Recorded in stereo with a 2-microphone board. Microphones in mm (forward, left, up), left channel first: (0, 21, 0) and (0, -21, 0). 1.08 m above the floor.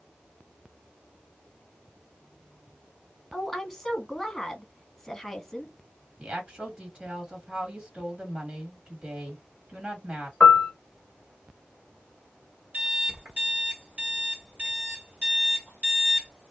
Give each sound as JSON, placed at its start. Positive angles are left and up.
{"t": 3.3, "sound": "a woman speaking", "side_deg": 5, "distance_m": 1.2}
{"t": 6.2, "sound": "a woman speaking", "side_deg": -20, "distance_m": 1.8}
{"t": 10.4, "sound": "a piano", "side_deg": 25, "distance_m": 0.6}
{"t": 12.7, "sound": "an alarm clock", "side_deg": -35, "distance_m": 1.3}